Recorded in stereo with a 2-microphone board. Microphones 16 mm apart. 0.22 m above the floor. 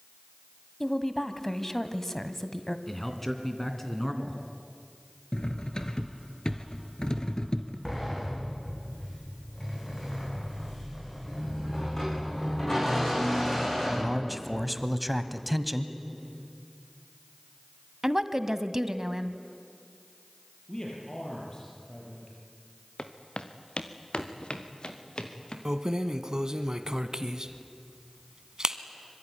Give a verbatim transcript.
He will be back very shortly, sir, said the Earth. It helped jerk me back to the normal. A large force will attract attention. And what good does it do to know him? We have arms, Frederick. Opening and closing my car keys.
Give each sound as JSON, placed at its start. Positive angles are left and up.
{"t": 0.8, "sound": "a woman speaking", "side_deg": 25, "distance_m": 1.4}
{"t": 2.9, "sound": "a man speaking", "side_deg": 15, "distance_m": 2.5}
{"t": 5.3, "sound": "cutlery clinking", "side_deg": 50, "distance_m": 2.0}
{"t": 7.8, "sound": "a sliding door", "side_deg": 25, "distance_m": 6.5}
{"t": 13.9, "sound": "a man speaking", "side_deg": 0, "distance_m": 1.2}
{"t": 18.0, "sound": "a woman speaking", "side_deg": -25, "distance_m": 1.1}
{"t": 20.7, "sound": "a man speaking", "side_deg": 40, "distance_m": 6.5}
{"t": 23.0, "sound": "footsteps", "side_deg": 55, "distance_m": 2.0}
{"t": 25.6, "sound": "keys jangling", "side_deg": -40, "distance_m": 1.1}